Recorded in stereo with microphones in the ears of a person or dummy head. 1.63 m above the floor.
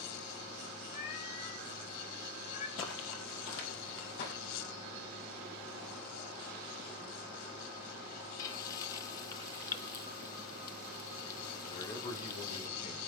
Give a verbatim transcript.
Wherever you want me to change.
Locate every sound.
0.9 s a cat meowing: 40° left (ahead or behind), 2.5 m
2.8 s footsteps: 30° left (ahead or behind), 2 m; by 4.3 s 55° left (ahead or behind), 3 m
8.4 s frying: 20° left (ahead or behind), 0.8 m
11.7 s a man speaking: 35° left (ahead or behind), 3 m